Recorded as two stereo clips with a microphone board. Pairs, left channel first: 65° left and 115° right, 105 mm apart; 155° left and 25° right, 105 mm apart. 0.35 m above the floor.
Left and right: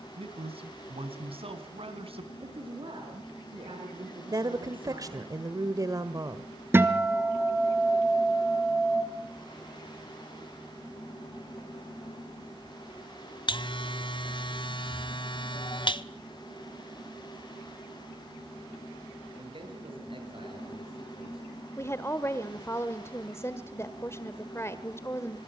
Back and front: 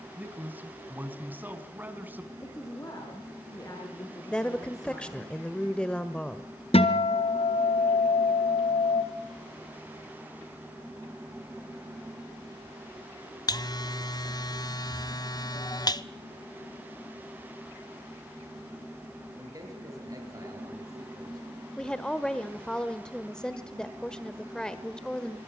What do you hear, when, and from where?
0.2 s a man speaking: 95° right, 3.5 m
2.4 s a woman speaking: 150° right, 4.5 m
4.3 s a woman speaking: 130° right, 1.3 m
6.7 s a guitar: straight behind, 1.4 m
13.5 s a buzzer: 105° left, 0.7 m
19.4 s a man speaking: 80° right, 8 m
21.8 s a woman speaking: 85° left, 1.4 m